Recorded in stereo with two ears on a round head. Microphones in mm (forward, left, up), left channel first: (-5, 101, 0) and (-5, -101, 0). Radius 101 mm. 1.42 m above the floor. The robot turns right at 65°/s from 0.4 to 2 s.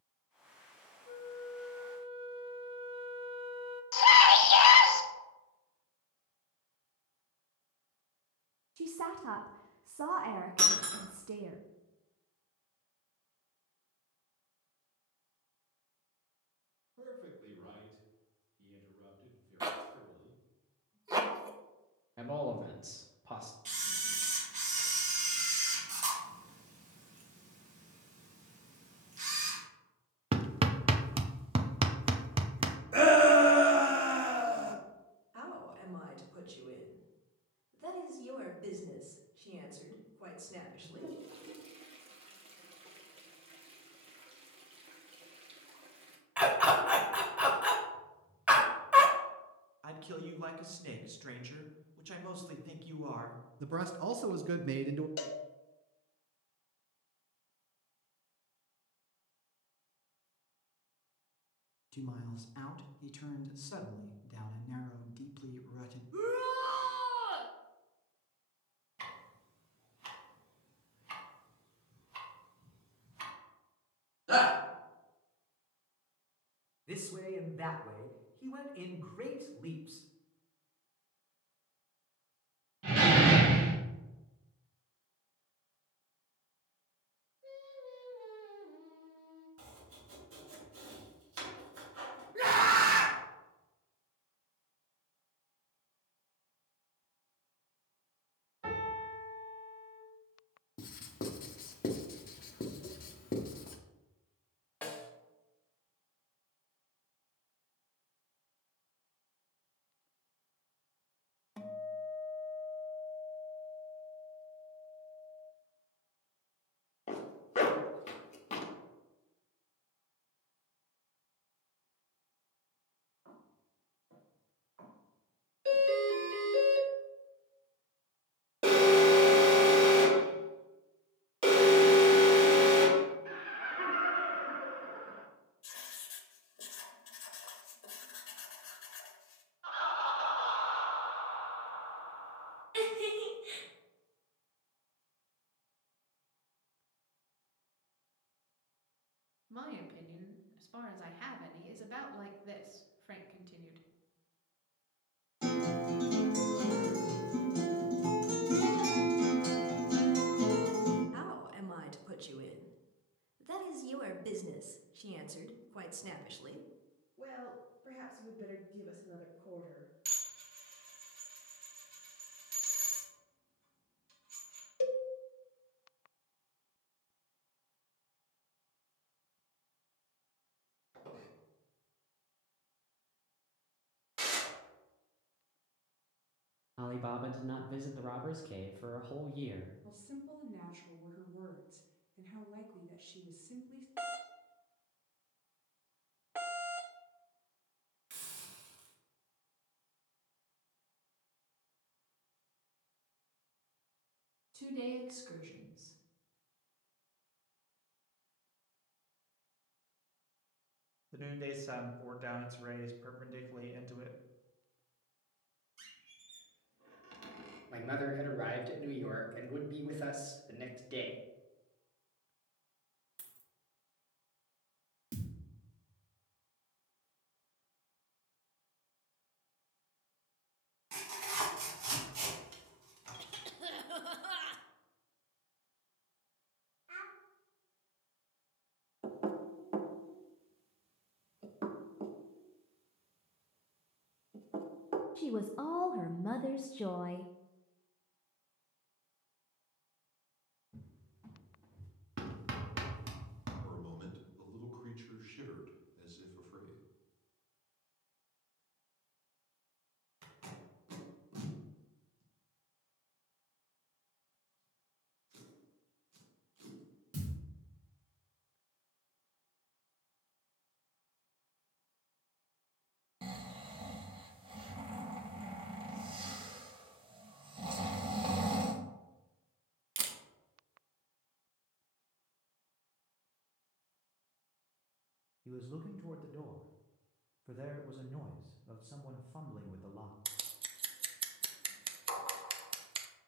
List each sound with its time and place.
1.1 s a flute: 145° left, 0.6 m; by 3.8 s 155° right, 0.6 m
3.9 s a scream: 70° left (ahead or behind), 1.1 m
8.8 s a woman speaking: 85° right, 0.6 m
10.6 s breaking glass: 60° right (ahead or behind), 4 m
17.0 s a man speaking: 75° right (ahead or behind), 3.5 m
19.6 s a zipper: 15° right (ahead or behind), 0.8 m
22.2 s a man speaking: 15° right (ahead or behind), 0.9 m
23.6 s a camera shutter: 35° right (ahead or behind), 1.7 m
30.3 s hammering: 25° right (ahead or behind), 0.5 m
32.9 s a shout: 25° right (ahead or behind), 1.9 m
35.3 s a woman speaking: 75° right (ahead or behind), 3 m
40.8 s a toilet flushing: 25° right (ahead or behind), 1.2 m
46.4 s a dog barking: 5° right (ahead or behind), 1.2 m
49.8 s a man speaking: 60° right (ahead or behind), 1.4 m
53.6 s a man speaking: 60° right (ahead or behind), 0.5 m
55.2 s a cowbell: 65° left (ahead or behind), 0.8 m
61.9 s a man speaking: 65° left (ahead or behind), 1.1 m
66.1 s a shout: 65° right (ahead or behind), 0.8 m
69.0 s ticking: 85° right, 1.9 m
74.3 s a shout: 65° right (ahead or behind), 4.5 m
76.9 s a man speaking: 10° right (ahead or behind), 1.9 m
82.8 s a door slam: 75° right (ahead or behind), 3.5 m
87.4 s singing: 45° right (ahead or behind), 3.5 m
89.6 s chopping: 60° right (ahead or behind), 3 m
92.3 s a scream: 45° right (ahead or behind), 1.6 m
98.6 s a piano: 65° right (ahead or behind), 4 m
100.8 s writing: 40° left (ahead or behind), 0.9 m
104.8 s a snare drum: 5° left (ahead or behind), 1.3 m
111.6 s a guitar: centre (ahead or behind), 0.8 m
117.1 s a zipper: 30° left (ahead or behind), 1.2 m
123.2 s footsteps: 50° right (ahead or behind), 3.5 m; by 125.9 s 60° right (ahead or behind), 3 m
125.7 s a doorbell: 70° right (ahead or behind), 2.5 m
128.6 s an alarm: 25° right (ahead or behind), 2.5 m
133.2 s laughter: 45° right (ahead or behind), 3 m
135.6 s writing: 60° left (ahead or behind), 1.2 m
139.6 s laughter: 65° right (ahead or behind), 2 m
142.7 s a giggle: 55° right (ahead or behind), 3.5 m
149.5 s a woman speaking: 55° right (ahead or behind), 1.4 m
155.4 s a guitar: 20° right (ahead or behind), 2.5 m
161.1 s a woman speaking: 60° right (ahead or behind), 1.1 m
167.2 s a woman speaking: 35° right (ahead or behind), 1.9 m
170.1 s dishes clattering: 45° right (ahead or behind), 3 m
174.8 s a cowbell: 80° left, 0.7 m
180.9 s a squeak: 60° right (ahead or behind), 3.5 m
184.2 s dishes clattering: 25° right (ahead or behind), 2.5 m
186.8 s a man speaking: 20° right (ahead or behind), 0.7 m
189.8 s a woman speaking: 45° right (ahead or behind), 2 m
194.0 s a doorbell: 10° right (ahead or behind), 0.6 m
198.1 s a hiss: 55° right (ahead or behind), 1.7 m
204.5 s a woman speaking: 85° right, 3.5 m
211.1 s a man speaking: 10° right (ahead or behind), 1.3 m
215.8 s a squeak: 65° right (ahead or behind), 1.5 m
217.7 s a man speaking: 20° right (ahead or behind), 2 m
223.2 s a dropped coin: 55° right (ahead or behind), 1.4 m
225.1 s a thud: 35° right (ahead or behind), 1.0 m
230.9 s tearing paper: 85° right, 2.0 m
233.2 s a cough: 30° right (ahead or behind), 0.7 m
236.9 s a child speaking: 25° right (ahead or behind), 1.6 m
239.0 s knocking: 25° right (ahead or behind), 0.6 m
245.2 s a woman speaking: 5° left (ahead or behind), 0.5 m
250.7 s a cupboard door: 15° right (ahead or behind), 1.9 m
252.2 s hammering: 55° right (ahead or behind), 1.4 m
253.6 s a man speaking: 75° right (ahead or behind), 2.0 m
260.2 s tape being pulled: 80° right, 1.8 m
267.1 s a thud: 35° right (ahead or behind), 4 m
273.2 s snoring: 25° right (ahead or behind), 0.8 m
280.0 s a camera shutter: 55° right (ahead or behind), 1.0 m
285.4 s a man speaking: 5° right (ahead or behind), 0.8 m
290.2 s scissors: 25° right (ahead or behind), 0.6 m
292.1 s tapping: 65° right (ahead or behind), 2.0 m